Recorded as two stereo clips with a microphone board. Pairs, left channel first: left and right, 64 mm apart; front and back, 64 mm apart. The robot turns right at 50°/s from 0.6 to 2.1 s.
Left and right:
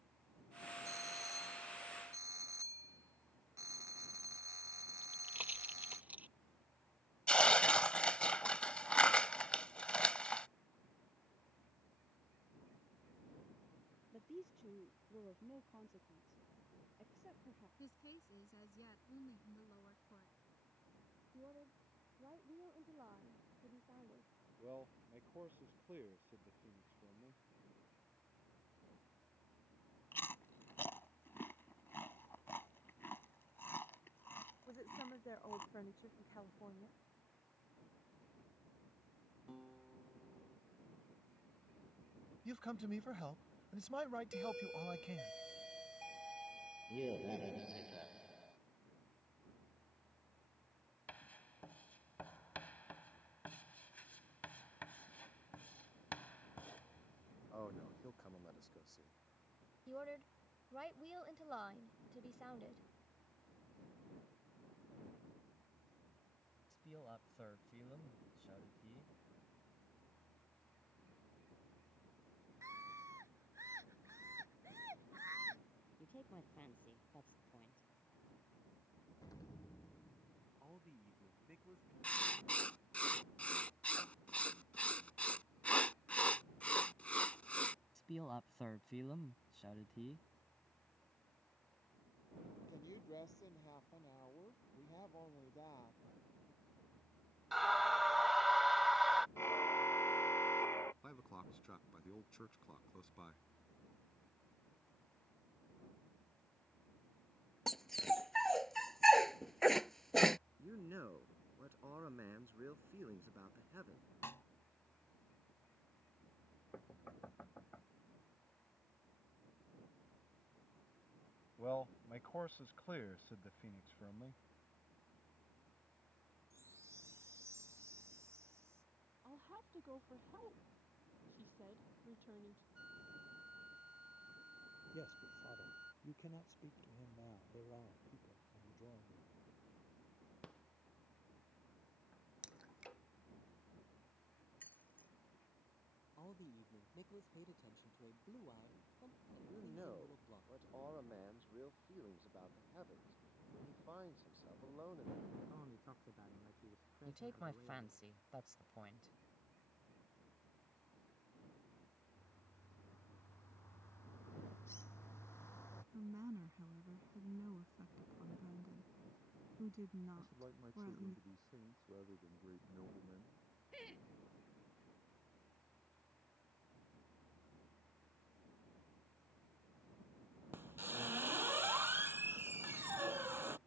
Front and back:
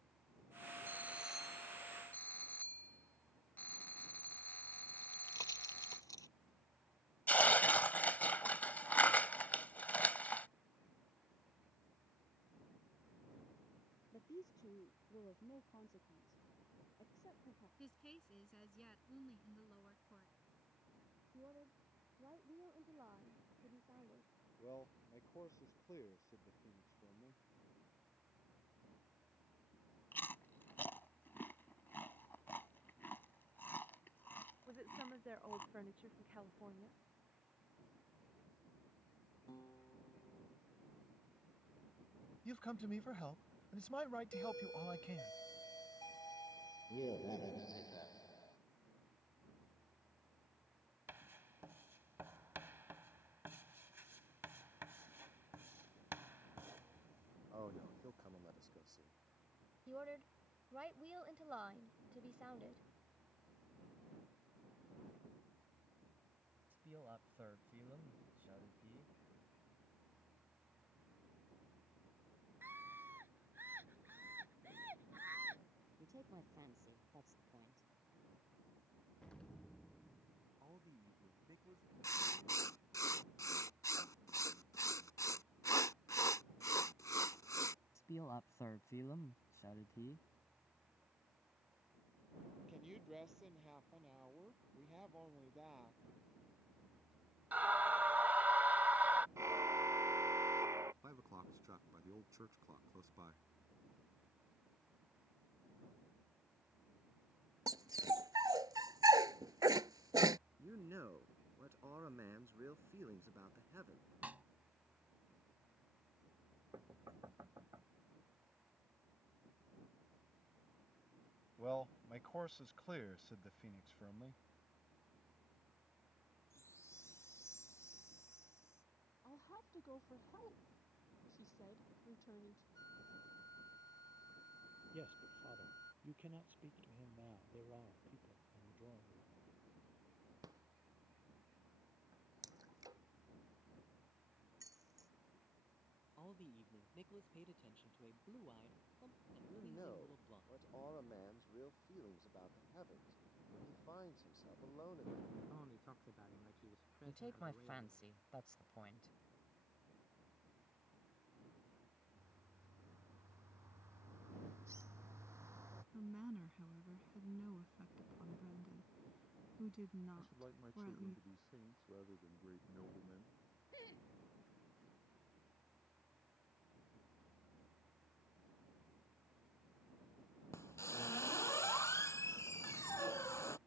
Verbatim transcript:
But these two will of no consequence, except perhaps. His case is as yet only in the lower court. He ordered right wheel into line to be sounded. Well, my course is clear, said the Phoenix firmly. Was it some of their old furniture from California? You've come to me for help, and it's my right to help you all I can. Yeah, oh no, he'll come and let us go see. He ordered right wheel into line to be sounded. Spiel ab für Film, shouted he. You take my fancy, that's the point. All these with Nicholas. Spiel ab für Film, shouted he. Can you dress in half an hour? We have only that. Five o'clock struck by the old church clock close by. You know what are a man's real feelings about the heaven. Well, my course is clear, said the Phoenix firmly. I'll have to go for help, she said, returning. Yes, but Father, you cannot speak to him now. There are people in the drawing room. All the evening, Nicholas paid attention to a blue-eyed, plump, and pleasing little blonde. What are a man's real feelings about the heavens when he finds himself alone in them? Oh, and he talked about him like he was present. You take my fancy, that's the point. Her manner, however, had no effect upon Brandon, who did not. I should like my children to be saints rather than great noblemen.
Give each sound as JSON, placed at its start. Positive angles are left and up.
{"t": 0.8, "sound": "a doorbell", "azimuth_deg": -125}
{"t": 5.0, "sound": "a pop", "azimuth_deg": -25}
{"t": 7.3, "sound": "tearing paper", "azimuth_deg": 35}
{"t": 14.1, "sound": "a woman speaking", "azimuth_deg": -5}
{"t": 17.8, "sound": "a woman speaking", "azimuth_deg": 80}
{"t": 21.3, "sound": "a woman speaking", "azimuth_deg": -130}
{"t": 24.6, "sound": "a man speaking", "azimuth_deg": -35}
{"t": 30.1, "sound": "chewing", "azimuth_deg": 50}
{"t": 34.7, "sound": "a woman speaking", "azimuth_deg": 110}
{"t": 39.5, "sound": "a guitar", "azimuth_deg": -15}
{"t": 42.5, "sound": "a man speaking", "azimuth_deg": -30}
{"t": 44.3, "sound": "a doorbell", "azimuth_deg": -10}
{"t": 51.1, "sound": "writing", "azimuth_deg": 140}
{"t": 57.5, "sound": "a man speaking", "azimuth_deg": 180}
{"t": 59.9, "sound": "a woman speaking", "azimuth_deg": -155}
{"t": 66.7, "sound": "a man speaking", "azimuth_deg": 170}
{"t": 72.6, "sound": "a scream", "azimuth_deg": -125}
{"t": 76.0, "sound": "a woman speaking", "azimuth_deg": 155}
{"t": 79.2, "sound": "an explosion", "azimuth_deg": 75}
{"t": 80.6, "sound": "a man speaking", "azimuth_deg": -165}
{"t": 82.0, "sound": "writing", "azimuth_deg": 25}
{"t": 88.0, "sound": "a man speaking", "azimuth_deg": 5}
{"t": 92.7, "sound": "a woman speaking", "azimuth_deg": 95}
{"t": 97.5, "sound": "a scream", "azimuth_deg": -175}
{"t": 99.4, "sound": "a car horn", "azimuth_deg": 140}
{"t": 101.0, "sound": "a man speaking", "azimuth_deg": 165}
{"t": 107.7, "sound": "a dog barking", "azimuth_deg": 175}
{"t": 110.6, "sound": "a man speaking", "azimuth_deg": -135}
{"t": 114.2, "sound": "a snare drum", "azimuth_deg": 120}
{"t": 116.7, "sound": "knocking", "azimuth_deg": 155}
{"t": 121.6, "sound": "a man speaking", "azimuth_deg": 80}
{"t": 126.5, "sound": "a chime", "azimuth_deg": -45}
{"t": 129.2, "sound": "a woman speaking", "azimuth_deg": -35}
{"t": 132.8, "sound": "a flute", "azimuth_deg": -20}
{"t": 134.9, "sound": "a man speaking", "azimuth_deg": 115}
{"t": 140.4, "sound": "a rattle", "azimuth_deg": 165}
{"t": 142.4, "sound": "a crack", "azimuth_deg": -165}
{"t": 144.6, "sound": "keys jangling", "azimuth_deg": 155}
{"t": 146.2, "sound": "a man speaking", "azimuth_deg": 70}
{"t": 149.4, "sound": "a man speaking", "azimuth_deg": -25}
{"t": 155.5, "sound": "a man speaking", "azimuth_deg": -85}
{"t": 157.1, "sound": "a woman speaking", "azimuth_deg": -35}
{"t": 162.2, "sound": "a bird", "azimuth_deg": 135}
{"t": 165.9, "sound": "a woman speaking", "azimuth_deg": -105}
{"t": 170.2, "sound": "a man speaking", "azimuth_deg": -95}
{"t": 173.7, "sound": "laughter", "azimuth_deg": -10}
{"t": 180.5, "sound": "a squeak", "azimuth_deg": -40}